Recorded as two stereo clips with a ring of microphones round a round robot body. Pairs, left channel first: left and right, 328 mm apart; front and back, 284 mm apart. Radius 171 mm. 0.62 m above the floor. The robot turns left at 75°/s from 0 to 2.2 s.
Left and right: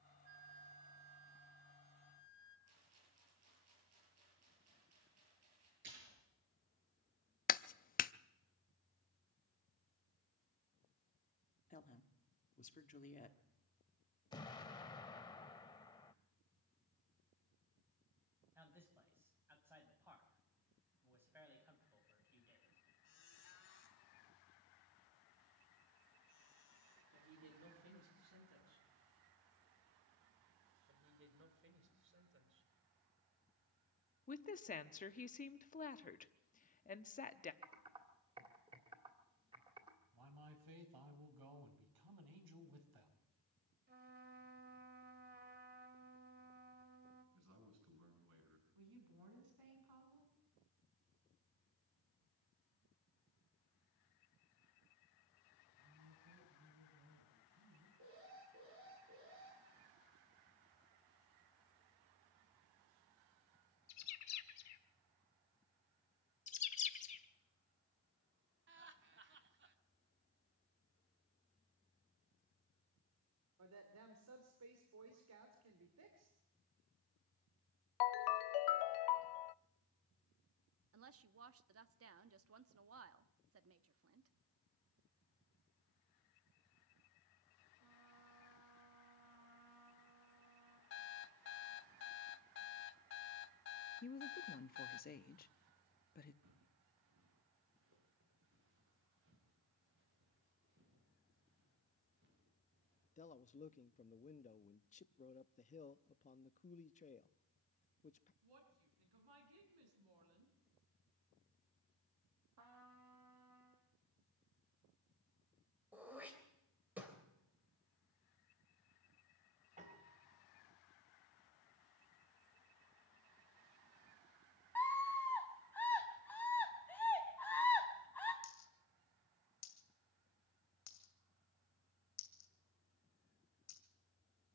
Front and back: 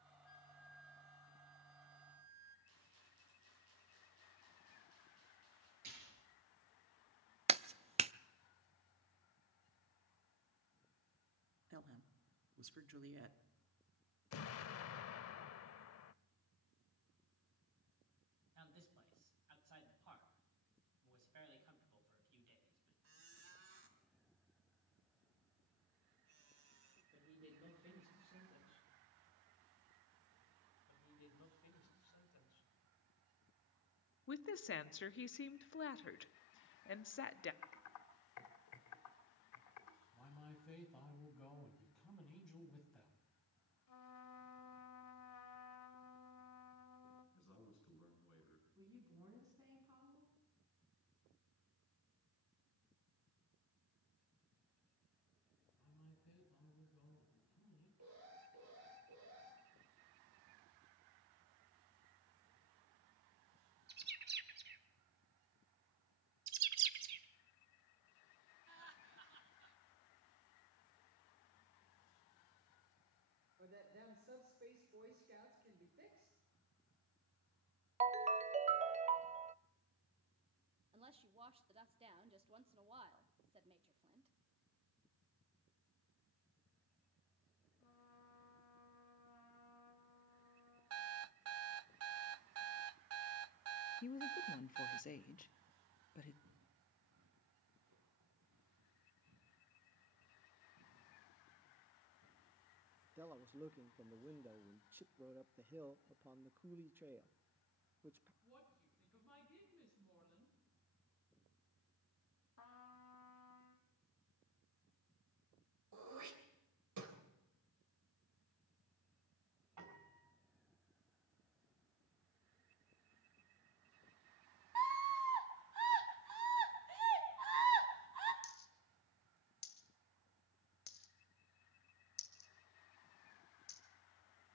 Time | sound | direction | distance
0.2 | a flute | 50° right | 1.8 m
2.7 | a rattle | 130° right | 9.5 m
5.8 | a splash | 145° right | 9 m
7.5 | a clap | 130° left | 0.5 m
11.7 | a woman speaking | 155° left | 1.4 m
14.3 | an explosion | 15° left | 0.5 m
18.6 | a man speaking | 175° right | 5 m
23.0 | a squeak | 140° left | 3.5 m
27.1 | a woman speaking | 110° right | 9.5 m
30.9 | a woman speaking | 40° right | 3.5 m
34.3 | a woman speaking | 30° left | 1.0 m
37.6 | typing on a keyboard | 15° right | 2 m
40.1 | a man speaking | 90° right | 4.5 m
43.9 | a trumpet | 30° right | 2.5 m
47.3 | a man speaking | 50° right | 6.5 m
48.8 | a woman speaking | 100° right | 7 m
55.7 | a man speaking | 45° right | 5.5 m
58.0 | an alarm | 140° right | 9.5 m
63.9 | a bird | 125° left | 1.2 m
66.5 | a bird | 160° left | 1.0 m
68.7 | laughter | 140° right | 1.9 m
73.6 | a woman speaking | 125° right | 2.5 m
78.0 | a ringtone | 110° left | 0.5 m
80.9 | a woman speaking | 115° right | 1.1 m
87.8 | a trumpet | 65° right | 7 m
90.9 | an alarm clock | 145° left | 0.5 m
94.0 | a woman speaking | 45° left | 0.7 m
96.4 | footsteps | 130° right | 3 m
103.2 | a man speaking | 110° left | 0.5 m
108.4 | a woman speaking | 85° right | 6.5 m
112.6 | a trumpet | 50° right | 4 m
115.9 | throat clearing | 175° right | 3.5 m
119.8 | a piano | 155° right | 4 m
124.8 | a scream | 175° left | 4 m
128.4 | a dropped coin | 50° left | 1.9 m